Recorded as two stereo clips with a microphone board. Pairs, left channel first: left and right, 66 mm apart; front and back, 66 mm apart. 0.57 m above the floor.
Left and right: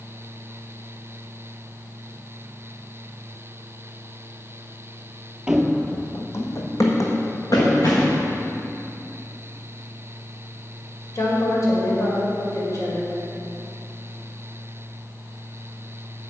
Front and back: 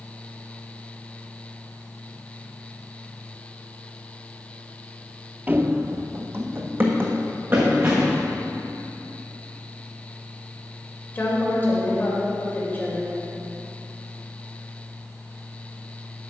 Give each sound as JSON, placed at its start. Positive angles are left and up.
{"t": 5.5, "sound": "running footsteps", "azimuth_deg": -150, "distance_m": 0.6}
{"t": 11.2, "sound": "a woman speaking", "azimuth_deg": 55, "distance_m": 2.5}